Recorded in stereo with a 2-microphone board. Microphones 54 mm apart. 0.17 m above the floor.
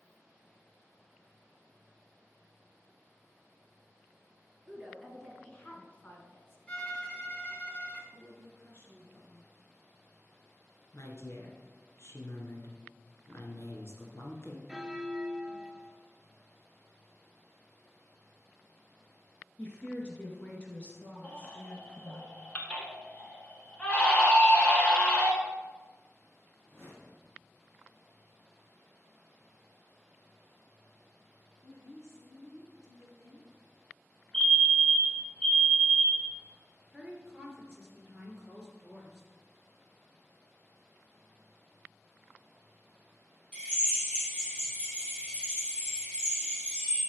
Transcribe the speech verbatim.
Udo evidently hadn't thought of this. What were you questioning him? My dear, she murmured, my name's but one thing. He feared to give way to his thought and yet forgot.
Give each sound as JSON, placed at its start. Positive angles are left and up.
{"t": 4.7, "sound": "a woman speaking", "side_deg": 0, "distance_m": 2.5}
{"t": 6.7, "sound": "a violin", "side_deg": 25, "distance_m": 1.6}
{"t": 8.1, "sound": "a woman speaking", "side_deg": 45, "distance_m": 2.5}
{"t": 10.9, "sound": "a woman speaking", "side_deg": 55, "distance_m": 2.0}
{"t": 14.7, "sound": "a bell", "side_deg": -15, "distance_m": 0.5}
{"t": 19.6, "sound": "a woman speaking", "side_deg": 20, "distance_m": 2.0}
{"t": 21.2, "sound": "a baby crying", "side_deg": 25, "distance_m": 1.6}
{"t": 26.6, "sound": "a whoosh", "side_deg": 45, "distance_m": 3.0}
{"t": 31.6, "sound": "a woman speaking", "side_deg": 60, "distance_m": 3.0}
{"t": 34.3, "sound": "a fire alarm", "side_deg": 20, "distance_m": 3.0}
{"t": 36.9, "sound": "a woman speaking", "side_deg": -10, "distance_m": 2.5}
{"t": 43.5, "sound": "a drill", "side_deg": 15, "distance_m": 4.0}